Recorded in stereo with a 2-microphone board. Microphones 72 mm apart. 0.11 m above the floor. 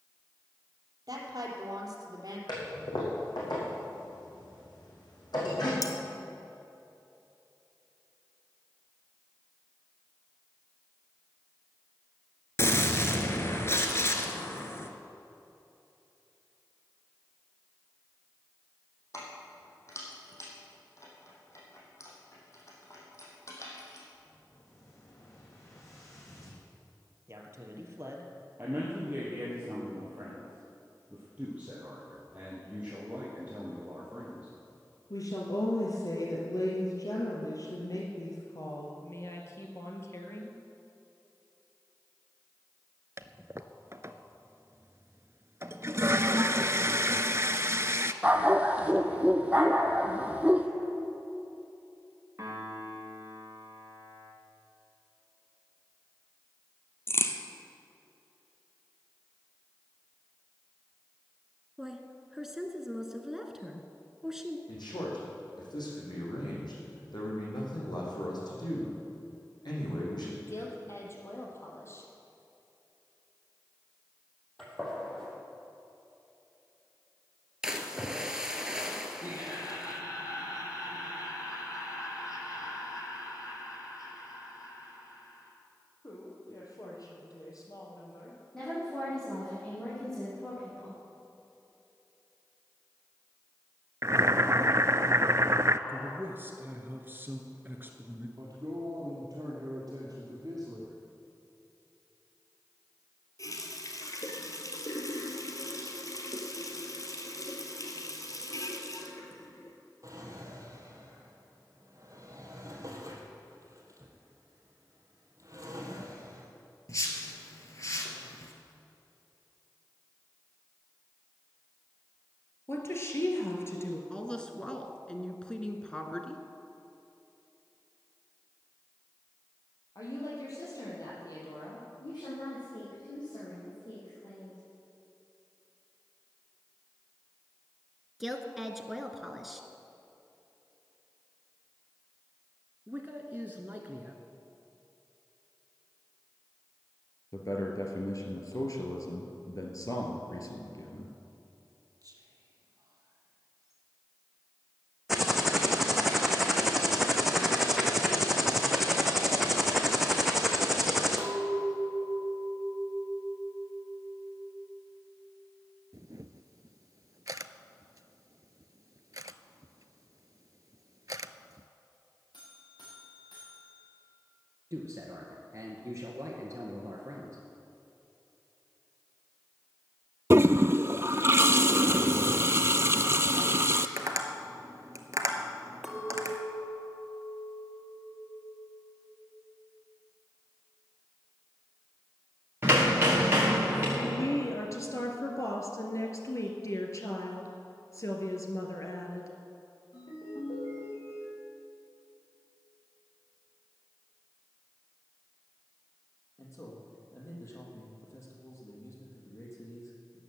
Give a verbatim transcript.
That pipe belongs to the banker. The opportunity fled. I mentioned the idea to some of my friends. With two, said Arthur, and you shall write and tell me of our friends. We shall only say that ladies generally should make these calls. May I keep on caring? Why, her senses must have left her. Or she... In short, if this could be arranged, there would be nothing left for us to do. Anyway, we should... Gilt edge oil polish. Who, yet fortunate to a small number. Never before in his life had anybody considered poor people. I have some explanation. But go on and turn your attention to this later. What does she have to do? All this wealth, and you pleading poverty? Are you like your sister in that, Theodora? You shall not escape two sermons, he exclaimed. Gilt edge oil polish. Wicca is likelier. The better definition of socialism than some recently given. Do, said Arthur, and you shall write and tell me of our friends. We are to start for Boston next week, dear child, Sylvia's mother added. And so, amid the shopping, the festivals, the amusement of the great cities,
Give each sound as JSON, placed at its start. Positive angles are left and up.
{"t": 1.1, "sound": "a woman speaking", "side_deg": -55, "distance_m": 3.5}
{"t": 2.5, "sound": "a toilet flushing", "side_deg": 70, "distance_m": 5.0}
{"t": 5.8, "sound": "cutlery clinking", "side_deg": 50, "distance_m": 1.4}
{"t": 12.6, "sound": "a gunshot", "side_deg": 35, "distance_m": 1.6}
{"t": 19.1, "sound": "keys jangling", "side_deg": 40, "distance_m": 3.5}
{"t": 24.1, "sound": "an explosion", "side_deg": 45, "distance_m": 5.5}
{"t": 27.3, "sound": "a man speaking", "side_deg": -40, "distance_m": 2.5}
{"t": 28.6, "sound": "a man speaking", "side_deg": -30, "distance_m": 3.0}
{"t": 31.4, "sound": "a man speaking", "side_deg": -20, "distance_m": 3.5}
{"t": 35.1, "sound": "a woman speaking", "side_deg": 55, "distance_m": 2.5}
{"t": 39.0, "sound": "a woman speaking", "side_deg": 40, "distance_m": 2.5}
{"t": 43.2, "sound": "a toilet flushing", "side_deg": -40, "distance_m": 0.7}
{"t": 48.2, "sound": "a dog barking", "side_deg": -20, "distance_m": 1.2}
{"t": 52.4, "sound": "a piano", "side_deg": -40, "distance_m": 5.0}
{"t": 57.1, "sound": "a crack", "side_deg": 35, "distance_m": 1.2}
{"t": 61.8, "sound": "a woman speaking", "side_deg": -5, "distance_m": 1.2}
{"t": 64.7, "sound": "a man speaking", "side_deg": 70, "distance_m": 5.5}
{"t": 70.5, "sound": "a woman speaking", "side_deg": 35, "distance_m": 3.0}
{"t": 74.6, "sound": "a gunshot", "side_deg": 5, "distance_m": 4.0}
{"t": 77.6, "sound": "a splash", "side_deg": -10, "distance_m": 1.4}
{"t": 79.2, "sound": "laughter", "side_deg": 50, "distance_m": 4.5}
{"t": 86.0, "sound": "a woman speaking", "side_deg": 55, "distance_m": 4.0}
{"t": 88.5, "sound": "a woman speaking", "side_deg": 5, "distance_m": 5.0}
{"t": 94.0, "sound": "boiling", "side_deg": -45, "distance_m": 0.5}
{"t": 95.9, "sound": "a man speaking", "side_deg": -30, "distance_m": 1.6}
{"t": 98.4, "sound": "a man speaking", "side_deg": -55, "distance_m": 3.0}
{"t": 103.4, "sound": "a running tap", "side_deg": 50, "distance_m": 1.8}
{"t": 110.0, "sound": "a drawer", "side_deg": -45, "distance_m": 2.5}
{"t": 116.9, "sound": "a whoosh", "side_deg": 45, "distance_m": 2.0}
{"t": 122.7, "sound": "a woman speaking", "side_deg": 35, "distance_m": 1.9}
{"t": 124.1, "sound": "a woman speaking", "side_deg": 15, "distance_m": 1.2}
{"t": 129.9, "sound": "a woman speaking", "side_deg": 50, "distance_m": 4.0}
{"t": 132.0, "sound": "a woman speaking", "side_deg": 75, "distance_m": 6.0}
{"t": 138.2, "sound": "a woman speaking", "side_deg": -5, "distance_m": 1.5}
{"t": 142.9, "sound": "a man speaking", "side_deg": -25, "distance_m": 1.3}
{"t": 147.3, "sound": "a man speaking", "side_deg": 50, "distance_m": 2.5}
{"t": 152.0, "sound": "whispering", "side_deg": -50, "distance_m": 3.0}
{"t": 155.1, "sound": "typing on a keyboard", "side_deg": -5, "distance_m": 1.5}
{"t": 161.2, "sound": "a clink", "side_deg": -25, "distance_m": 3.0}
{"t": 165.9, "sound": "a camera shutter", "side_deg": -55, "distance_m": 0.5}
{"t": 172.3, "sound": "a buzzer", "side_deg": 85, "distance_m": 6.0}
{"t": 174.7, "sound": "a man speaking", "side_deg": -40, "distance_m": 1.8}
{"t": 180.3, "sound": "a toilet flushing", "side_deg": -35, "distance_m": 0.5}
{"t": 184.0, "sound": "tapping", "side_deg": -45, "distance_m": 1.4}
{"t": 185.8, "sound": "a clink", "side_deg": -5, "distance_m": 1.9}
{"t": 192.6, "sound": "hammering", "side_deg": -30, "distance_m": 4.5}
{"t": 193.9, "sound": "a woman speaking", "side_deg": 45, "distance_m": 2.0}
{"t": 199.9, "sound": "a ringtone", "side_deg": 70, "distance_m": 6.0}
{"t": 206.4, "sound": "a man speaking", "side_deg": 40, "distance_m": 4.0}